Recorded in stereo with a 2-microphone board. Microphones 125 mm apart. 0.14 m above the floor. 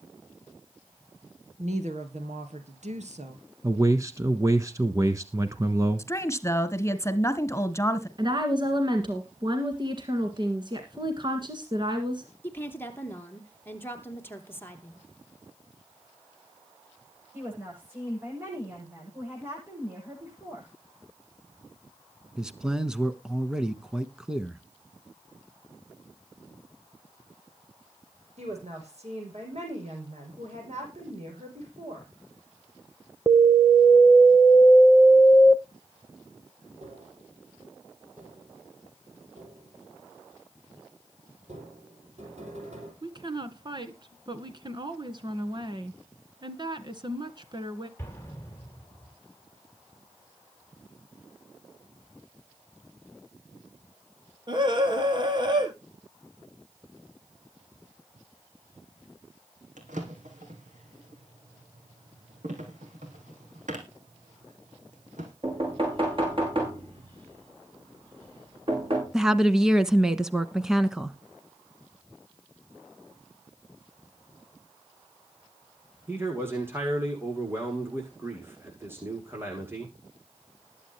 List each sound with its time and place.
1.6 s a woman speaking: 65° right (ahead or behind), 3 m
3.6 s a man speaking: 25° right (ahead or behind), 1.1 m
6.0 s a woman speaking: 20° left (ahead or behind), 1.6 m
8.2 s a woman speaking: 40° right (ahead or behind), 2.0 m
12.4 s a woman speaking: 15° left (ahead or behind), 3 m
17.3 s a woman speaking: 15° right (ahead or behind), 9 m
22.4 s a man speaking: 5° right (ahead or behind), 1.2 m
28.4 s a woman speaking: 60° right (ahead or behind), 8 m
33.3 s an alarm: 20° right (ahead or behind), 0.9 m
36.8 s tapping: 65° right (ahead or behind), 5.5 m
43.0 s a woman speaking: 40° right (ahead or behind), 1.6 m
48.0 s an explosion: 20° left (ahead or behind), 3.5 m
54.5 s a scream: 40° right (ahead or behind), 4.5 m
59.8 s a drawer: 80° right, 3.5 m
65.4 s knocking: 45° right (ahead or behind), 6 m
69.1 s a woman speaking: 5° right (ahead or behind), 1.1 m
76.1 s a man speaking: 20° right (ahead or behind), 7.5 m